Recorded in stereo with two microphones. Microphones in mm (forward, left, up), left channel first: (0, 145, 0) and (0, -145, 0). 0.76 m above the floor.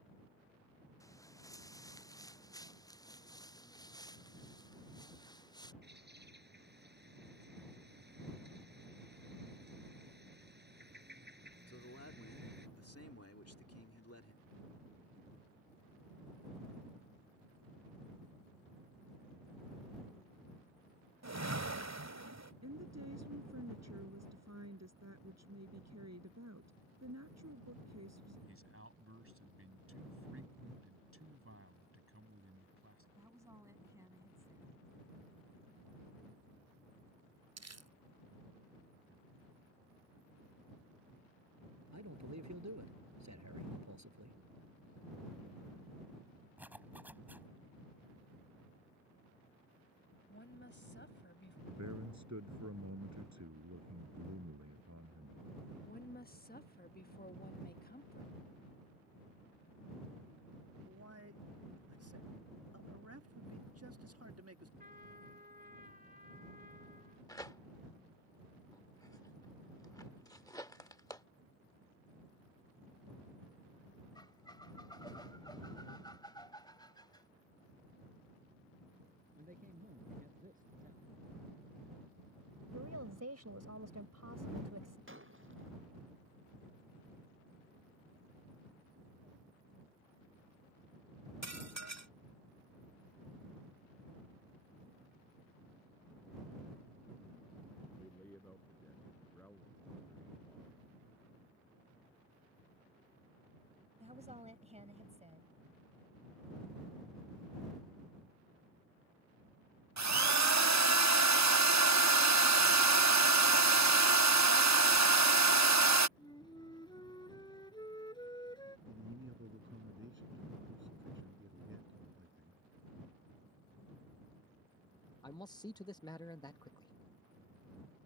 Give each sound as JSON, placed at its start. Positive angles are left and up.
{"t": 1.0, "sound": "footsteps", "side_deg": 10}
{"t": 5.8, "sound": "a bird", "side_deg": -40}
{"t": 11.7, "sound": "a man speaking", "side_deg": 60}
{"t": 21.2, "sound": "a whoosh", "side_deg": -75}
{"t": 22.6, "sound": "a woman speaking", "side_deg": -70}
{"t": 28.5, "sound": "a man speaking", "side_deg": -55}
{"t": 33.1, "sound": "a woman speaking", "side_deg": -10}
{"t": 37.6, "sound": "crumpling", "side_deg": -65}
{"t": 41.9, "sound": "a man speaking", "side_deg": -85}
{"t": 46.6, "sound": "a zipper", "side_deg": -5}
{"t": 50.3, "sound": "a woman speaking", "side_deg": 40}
{"t": 51.7, "sound": "a man speaking", "side_deg": -85}
{"t": 55.8, "sound": "a woman speaking", "side_deg": 35}
{"t": 60.8, "sound": "a man speaking", "side_deg": -60}
{"t": 64.8, "sound": "a trumpet", "side_deg": -35}
{"t": 67.3, "sound": "tearing paper", "side_deg": 15}
{"t": 74.2, "sound": "a squeak", "side_deg": 15}
{"t": 79.4, "sound": "a man speaking", "side_deg": -30}
{"t": 82.7, "sound": "a woman speaking", "side_deg": -70}
{"t": 85.1, "sound": "breaking glass", "side_deg": -45}
{"t": 91.4, "sound": "dishes clattering", "side_deg": -70}
{"t": 98.0, "sound": "a man speaking", "side_deg": 5}
{"t": 104.0, "sound": "a woman speaking", "side_deg": -25}
{"t": 110.0, "sound": "a drill", "side_deg": -80}
{"t": 116.2, "sound": "a flute", "side_deg": 15}
{"t": 118.9, "sound": "a man speaking", "side_deg": -45}
{"t": 125.2, "sound": "a man speaking", "side_deg": 15}